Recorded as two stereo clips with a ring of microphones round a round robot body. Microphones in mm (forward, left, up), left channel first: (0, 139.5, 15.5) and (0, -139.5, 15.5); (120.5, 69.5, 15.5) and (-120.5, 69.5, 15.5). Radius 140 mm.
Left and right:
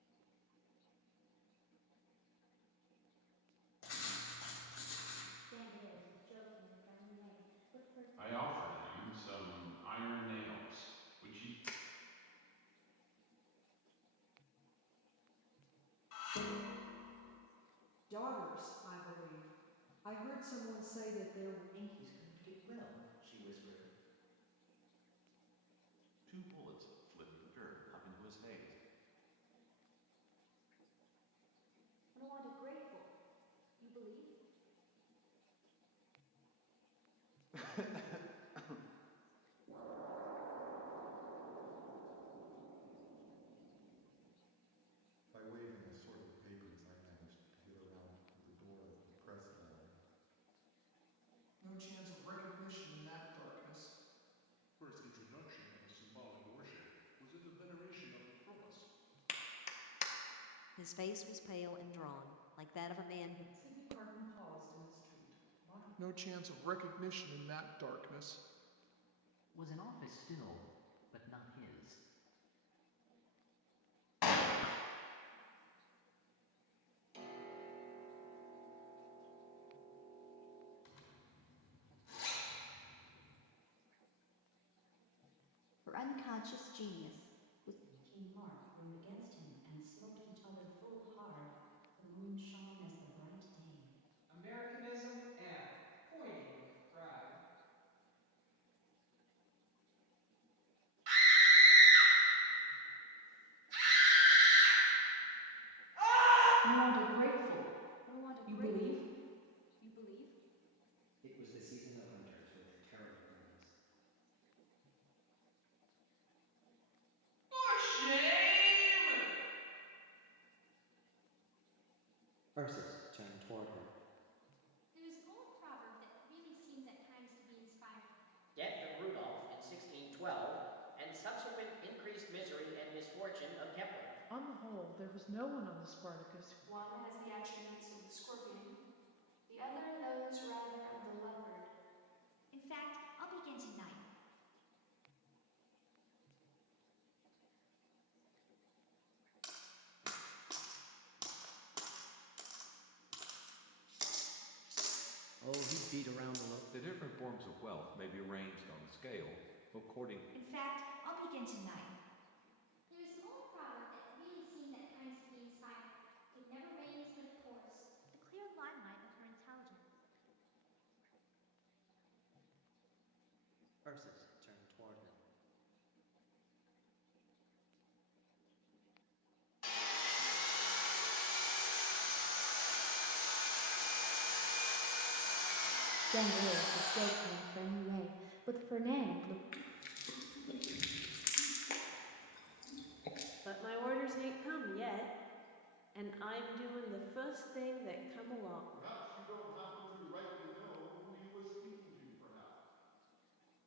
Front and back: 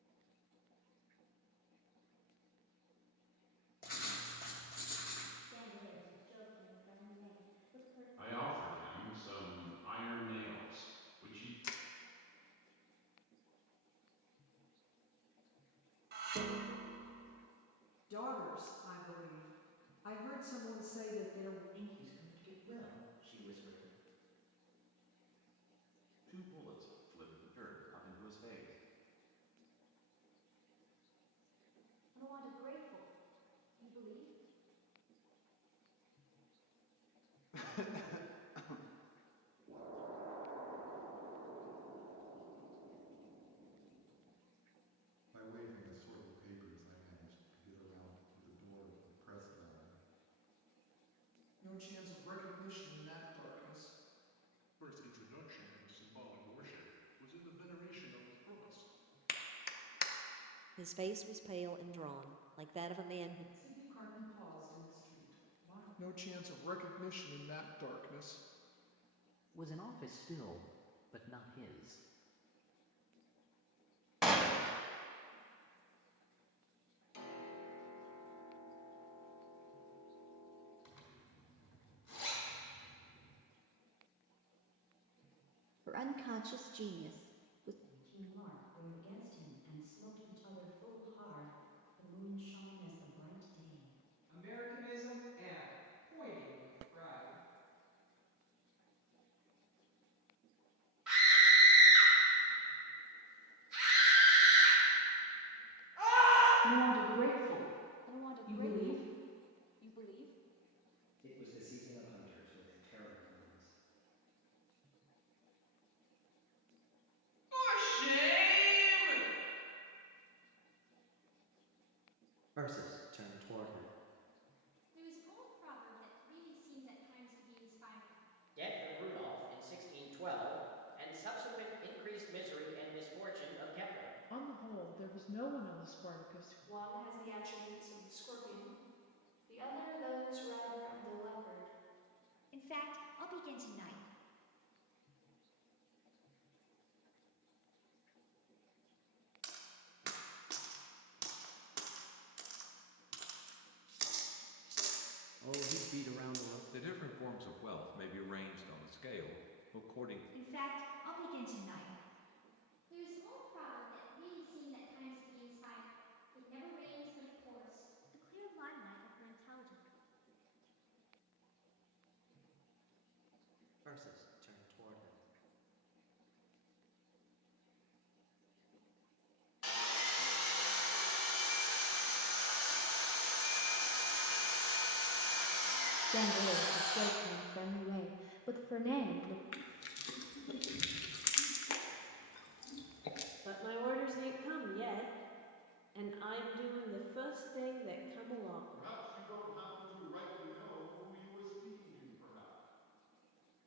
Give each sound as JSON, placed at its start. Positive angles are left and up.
{"t": 3.8, "sound": "writing", "azimuth_deg": 50, "distance_m": 1.4}
{"t": 5.5, "sound": "a woman speaking", "azimuth_deg": -110, "distance_m": 1.4}
{"t": 8.2, "sound": "a man speaking", "azimuth_deg": -100, "distance_m": 3.5}
{"t": 11.6, "sound": "crushing", "azimuth_deg": 5, "distance_m": 0.6}
{"t": 16.1, "sound": "dishes clattering", "azimuth_deg": 130, "distance_m": 0.7}
{"t": 18.1, "sound": "a woman speaking", "azimuth_deg": 15, "distance_m": 1.0}
{"t": 21.7, "sound": "a man speaking", "azimuth_deg": -110, "distance_m": 3.0}
{"t": 26.3, "sound": "a man speaking", "azimuth_deg": -80, "distance_m": 1.3}
{"t": 32.1, "sound": "a woman speaking", "azimuth_deg": -145, "distance_m": 1.0}
{"t": 37.5, "sound": "laughter", "azimuth_deg": -5, "distance_m": 0.9}
{"t": 39.7, "sound": "an explosion", "azimuth_deg": -115, "distance_m": 0.8}
{"t": 45.3, "sound": "a man speaking", "azimuth_deg": -135, "distance_m": 1.7}
{"t": 51.6, "sound": "a woman speaking", "azimuth_deg": -65, "distance_m": 3.0}
{"t": 54.8, "sound": "a man speaking", "azimuth_deg": 15, "distance_m": 1.8}
{"t": 59.3, "sound": "a clap", "azimuth_deg": 35, "distance_m": 0.6}
{"t": 60.8, "sound": "a woman speaking", "azimuth_deg": 115, "distance_m": 0.6}
{"t": 63.5, "sound": "a woman speaking", "azimuth_deg": -80, "distance_m": 3.0}
{"t": 66.0, "sound": "a woman speaking", "azimuth_deg": -55, "distance_m": 0.6}
{"t": 69.5, "sound": "a man speaking", "azimuth_deg": 80, "distance_m": 0.7}
{"t": 74.2, "sound": "a gunshot", "azimuth_deg": 90, "distance_m": 1.0}
{"t": 77.1, "sound": "a piano", "azimuth_deg": -20, "distance_m": 1.2}
{"t": 80.8, "sound": "a zipper", "azimuth_deg": 40, "distance_m": 2.5}
{"t": 85.9, "sound": "a woman speaking", "azimuth_deg": 125, "distance_m": 0.5}
{"t": 87.8, "sound": "a woman speaking", "azimuth_deg": -70, "distance_m": 2.5}
{"t": 94.3, "sound": "a woman speaking", "azimuth_deg": -125, "distance_m": 3.0}
{"t": 101.1, "sound": "a scream", "azimuth_deg": -90, "distance_m": 3.0}
{"t": 106.6, "sound": "a woman speaking", "azimuth_deg": -65, "distance_m": 1.4}
{"t": 108.1, "sound": "a woman speaking", "azimuth_deg": 60, "distance_m": 0.8}
{"t": 111.2, "sound": "a man speaking", "azimuth_deg": -80, "distance_m": 1.6}
{"t": 117.5, "sound": "a shout", "azimuth_deg": -15, "distance_m": 2.5}
{"t": 122.6, "sound": "a man speaking", "azimuth_deg": -160, "distance_m": 0.7}
{"t": 124.9, "sound": "a woman speaking", "azimuth_deg": -100, "distance_m": 1.9}
{"t": 128.6, "sound": "a man speaking", "azimuth_deg": -125, "distance_m": 1.5}
{"t": 134.3, "sound": "a woman speaking", "azimuth_deg": -5, "distance_m": 0.5}
{"t": 136.7, "sound": "a woman speaking", "azimuth_deg": -75, "distance_m": 2.5}
{"t": 142.5, "sound": "a woman speaking", "azimuth_deg": 50, "distance_m": 1.0}
{"t": 149.4, "sound": "a dropped coin", "azimuth_deg": -160, "distance_m": 0.6}
{"t": 155.4, "sound": "a man speaking", "azimuth_deg": -135, "distance_m": 0.5}
{"t": 156.7, "sound": "a man speaking", "azimuth_deg": 5, "distance_m": 0.7}
{"t": 160.3, "sound": "a woman speaking", "azimuth_deg": -55, "distance_m": 1.4}
{"t": 162.9, "sound": "a woman speaking", "azimuth_deg": -90, "distance_m": 2.5}
{"t": 168.1, "sound": "a woman speaking", "azimuth_deg": -55, "distance_m": 0.8}
{"t": 173.8, "sound": "a man speaking", "azimuth_deg": -135, "distance_m": 0.9}
{"t": 179.6, "sound": "sawing", "azimuth_deg": 30, "distance_m": 1.2}
{"t": 186.1, "sound": "a woman speaking", "azimuth_deg": -40, "distance_m": 0.6}
{"t": 189.5, "sound": "crushing", "azimuth_deg": 30, "distance_m": 0.7}
{"t": 193.4, "sound": "a woman speaking", "azimuth_deg": -175, "distance_m": 0.8}
{"t": 198.7, "sound": "a man speaking", "azimuth_deg": -50, "distance_m": 2.5}